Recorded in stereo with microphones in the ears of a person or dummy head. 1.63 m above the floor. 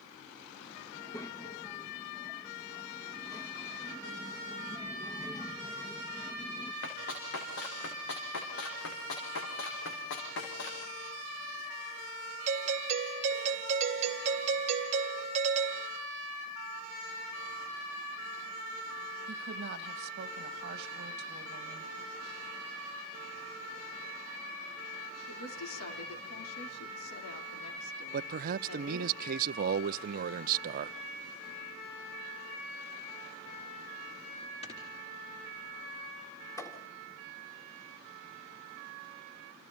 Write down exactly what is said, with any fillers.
He could not have spoken a harsh word to a woman. It was decided that Paul should set out the next day. But perhaps the meanest case of all was the Northern Star.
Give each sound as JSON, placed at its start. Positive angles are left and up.
{"t": 0.9, "sound": "a child speaking", "side_deg": 20, "distance_m": 1.5}
{"t": 6.8, "sound": "running footsteps", "side_deg": 75, "distance_m": 6.5}
{"t": 12.5, "sound": "a doorbell", "side_deg": -40, "distance_m": 2.5}
{"t": 19.3, "sound": "a woman speaking", "side_deg": -60, "distance_m": 1.7}
{"t": 25.3, "sound": "a woman speaking", "side_deg": 80, "distance_m": 4.5}
{"t": 28.1, "sound": "a man speaking", "side_deg": -50, "distance_m": 0.6}
{"t": 34.6, "sound": "snoring", "side_deg": 30, "distance_m": 5.0}
{"t": 36.6, "sound": "a thud", "side_deg": 20, "distance_m": 3.5}